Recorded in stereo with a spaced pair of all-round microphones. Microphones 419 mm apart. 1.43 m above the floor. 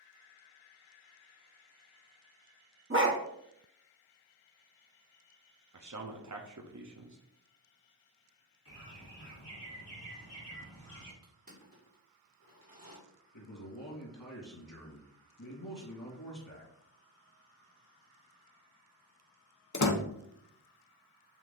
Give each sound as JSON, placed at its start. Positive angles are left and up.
{"t": 2.9, "sound": "a dog barking", "side_deg": -30, "distance_m": 0.9}
{"t": 5.7, "sound": "a man speaking", "side_deg": -45, "distance_m": 0.6}
{"t": 8.7, "sound": "a bird", "side_deg": 65, "distance_m": 1.9}
{"t": 11.2, "sound": "crushing", "side_deg": -55, "distance_m": 1.5}
{"t": 13.3, "sound": "a man speaking", "side_deg": 50, "distance_m": 2.0}
{"t": 19.7, "sound": "a door slam", "side_deg": 45, "distance_m": 0.5}